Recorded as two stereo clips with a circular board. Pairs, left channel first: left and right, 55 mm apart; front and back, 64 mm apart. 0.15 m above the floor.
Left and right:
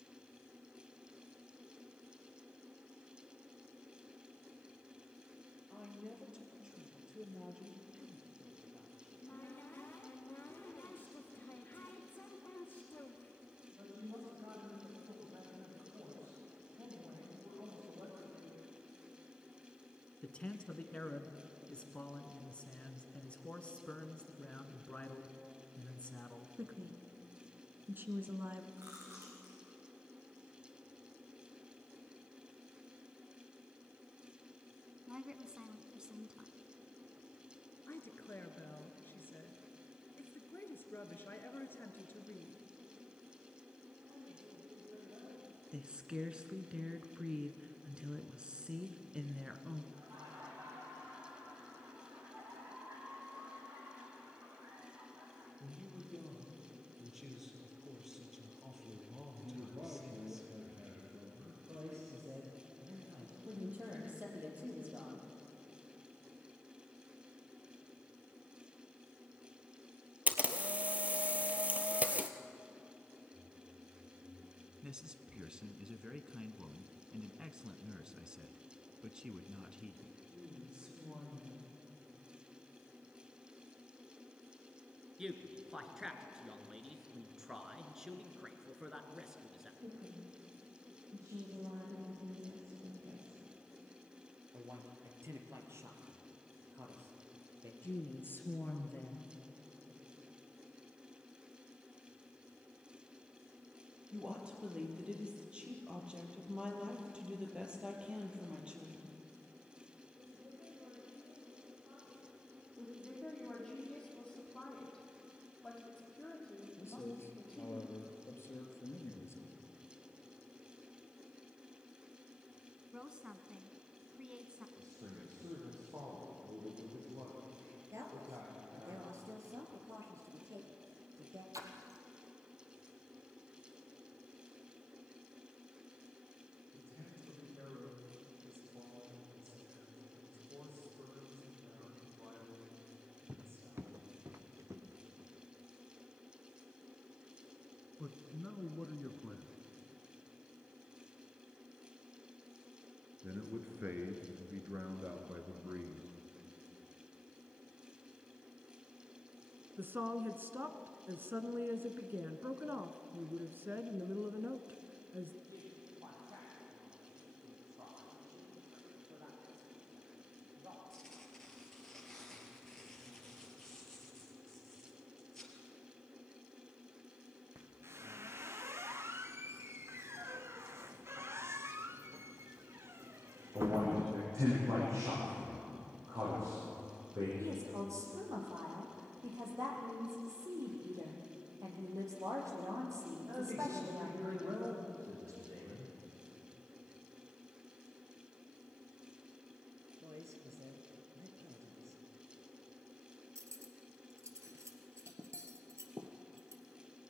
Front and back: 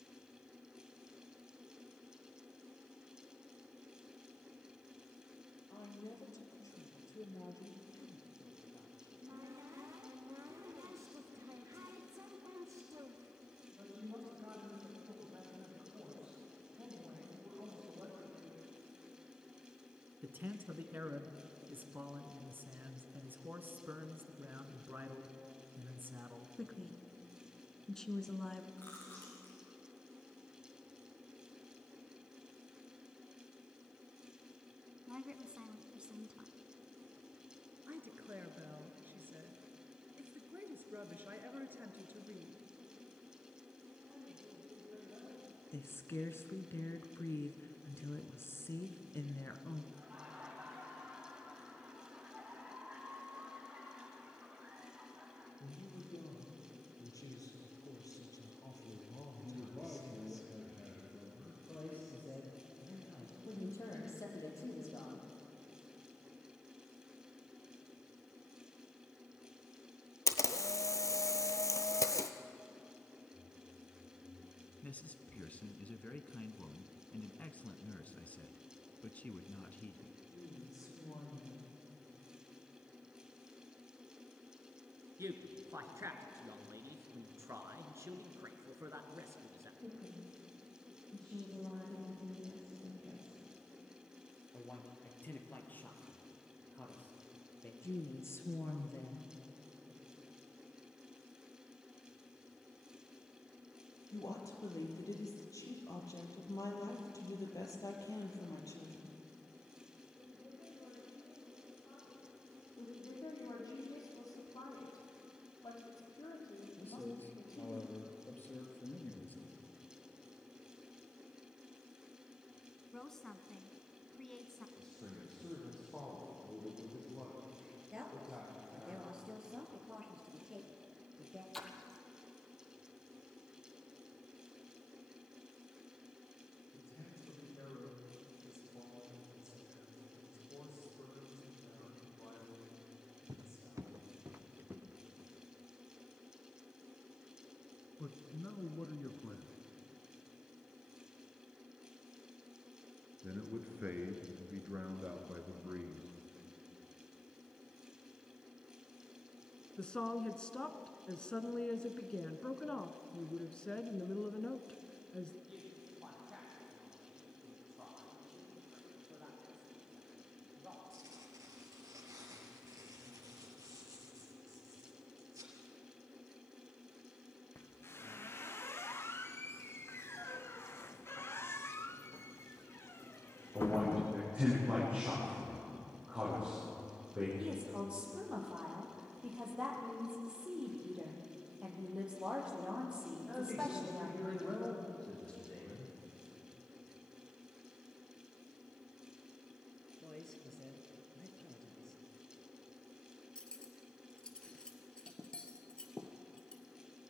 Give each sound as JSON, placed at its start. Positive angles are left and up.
{"t": 5.7, "sound": "a woman speaking", "azimuth_deg": -20, "distance_m": 3.0}
{"t": 9.0, "sound": "a cupboard door", "azimuth_deg": 145, "distance_m": 3.5}
{"t": 13.7, "sound": "a woman speaking", "azimuth_deg": -130, "distance_m": 8.5}
{"t": 20.2, "sound": "a man speaking", "azimuth_deg": 145, "distance_m": 1.7}
{"t": 26.6, "sound": "a woman speaking", "azimuth_deg": -80, "distance_m": 1.6}
{"t": 28.8, "sound": "chewing", "azimuth_deg": -50, "distance_m": 5.5}
{"t": 35.1, "sound": "a woman speaking", "azimuth_deg": -135, "distance_m": 1.1}
{"t": 37.9, "sound": "a woman speaking", "azimuth_deg": 130, "distance_m": 2.5}
{"t": 44.0, "sound": "a man speaking", "azimuth_deg": -105, "distance_m": 8.0}
{"t": 45.7, "sound": "a woman speaking", "azimuth_deg": -25, "distance_m": 1.6}
{"t": 49.9, "sound": "laughter", "azimuth_deg": -110, "distance_m": 10.0}
{"t": 55.6, "sound": "a man speaking", "azimuth_deg": -5, "distance_m": 3.5}
{"t": 59.4, "sound": "a man speaking", "azimuth_deg": -70, "distance_m": 3.5}
{"t": 61.7, "sound": "a man speaking", "azimuth_deg": -60, "distance_m": 5.0}
{"t": 63.5, "sound": "a woman speaking", "azimuth_deg": -30, "distance_m": 5.0}
{"t": 70.3, "sound": "a camera shutter", "azimuth_deg": -30, "distance_m": 1.2}
{"t": 73.3, "sound": "a whoosh", "azimuth_deg": -75, "distance_m": 6.5}
{"t": 74.8, "sound": "a man speaking", "azimuth_deg": -35, "distance_m": 1.1}
{"t": 80.3, "sound": "a woman speaking", "azimuth_deg": -20, "distance_m": 6.0}
{"t": 85.2, "sound": "a man speaking", "azimuth_deg": -165, "distance_m": 2.5}
{"t": 89.8, "sound": "a woman speaking", "azimuth_deg": -80, "distance_m": 6.0}
{"t": 94.5, "sound": "a man speaking", "azimuth_deg": -60, "distance_m": 3.5}
{"t": 97.8, "sound": "a woman speaking", "azimuth_deg": 40, "distance_m": 2.5}
{"t": 104.1, "sound": "a woman speaking", "azimuth_deg": -20, "distance_m": 4.0}
{"t": 110.2, "sound": "a woman speaking", "azimuth_deg": -55, "distance_m": 9.0}
{"t": 112.8, "sound": "a woman speaking", "azimuth_deg": 10, "distance_m": 6.0}
{"t": 116.8, "sound": "a man speaking", "azimuth_deg": 60, "distance_m": 2.5}
{"t": 122.9, "sound": "a woman speaking", "azimuth_deg": -65, "distance_m": 1.0}
{"t": 124.8, "sound": "a man speaking", "azimuth_deg": -80, "distance_m": 4.5}
{"t": 127.9, "sound": "a woman speaking", "azimuth_deg": -105, "distance_m": 3.0}
{"t": 131.5, "sound": "a splash", "azimuth_deg": -85, "distance_m": 1.8}
{"t": 136.7, "sound": "a man speaking", "azimuth_deg": -45, "distance_m": 9.5}
{"t": 143.3, "sound": "footsteps", "azimuth_deg": -155, "distance_m": 1.3}
{"t": 148.0, "sound": "a man speaking", "azimuth_deg": 20, "distance_m": 1.2}
{"t": 153.2, "sound": "a man speaking", "azimuth_deg": -125, "distance_m": 2.5}
{"t": 159.8, "sound": "a woman speaking", "azimuth_deg": -70, "distance_m": 1.3}
{"t": 165.5, "sound": "a man speaking", "azimuth_deg": -100, "distance_m": 6.5}
{"t": 170.9, "sound": "tearing paper", "azimuth_deg": 170, "distance_m": 3.5}
{"t": 177.6, "sound": "a squeak", "azimuth_deg": -50, "distance_m": 1.1}
{"t": 183.6, "sound": "a man speaking", "azimuth_deg": -110, "distance_m": 8.5}
{"t": 187.4, "sound": "a woman speaking", "azimuth_deg": -105, "distance_m": 5.5}
{"t": 193.3, "sound": "a man speaking", "azimuth_deg": -75, "distance_m": 8.0}
{"t": 200.0, "sound": "a man speaking", "azimuth_deg": -80, "distance_m": 3.0}
{"t": 203.3, "sound": "cutlery clinking", "azimuth_deg": -75, "distance_m": 1.9}